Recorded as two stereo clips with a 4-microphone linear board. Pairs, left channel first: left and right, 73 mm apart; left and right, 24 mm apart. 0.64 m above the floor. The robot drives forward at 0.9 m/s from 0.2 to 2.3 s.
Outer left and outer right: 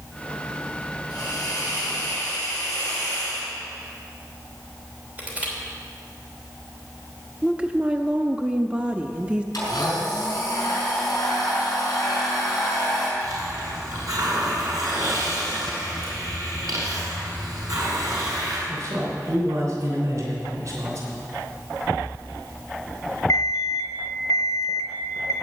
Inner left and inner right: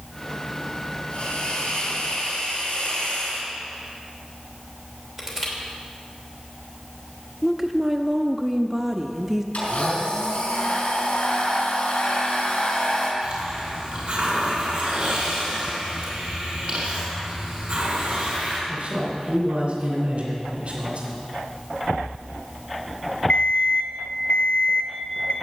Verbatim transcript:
Look at my long green body and these... So, realize in a measure of your sauce.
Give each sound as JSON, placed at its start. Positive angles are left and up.
{"t": 1.1, "sound": "a hiss", "side_deg": 50, "distance_m": 5.0}
{"t": 5.2, "sound": "crushing", "side_deg": -20, "distance_m": 3.0}
{"t": 7.4, "sound": "a woman speaking", "side_deg": -15, "distance_m": 0.6}
{"t": 9.5, "sound": "a blender", "side_deg": 60, "distance_m": 5.5}
{"t": 13.2, "sound": "a hiss", "side_deg": -65, "distance_m": 5.5}
{"t": 18.7, "sound": "a man speaking", "side_deg": -60, "distance_m": 3.0}
{"t": 23.3, "sound": "an alarm clock", "side_deg": 60, "distance_m": 1.8}